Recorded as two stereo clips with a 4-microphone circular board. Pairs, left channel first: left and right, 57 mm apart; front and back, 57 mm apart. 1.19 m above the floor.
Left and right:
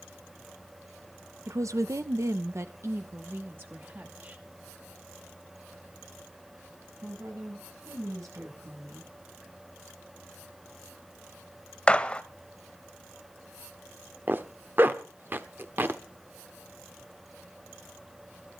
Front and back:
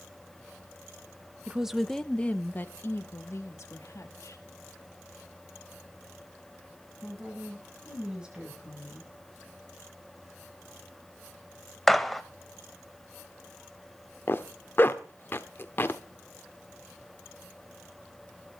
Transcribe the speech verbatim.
It was within them that evil weeds were hatched. My brother, what means very calmly?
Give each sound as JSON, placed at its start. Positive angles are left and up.
{"t": 1.5, "sound": "a woman speaking", "azimuth_deg": -110, "distance_m": 1.0}
{"t": 7.0, "sound": "a woman speaking", "azimuth_deg": -105, "distance_m": 7.5}
{"t": 11.9, "sound": "a gunshot", "azimuth_deg": 80, "distance_m": 1.0}
{"t": 14.3, "sound": "a zipper", "azimuth_deg": -45, "distance_m": 1.2}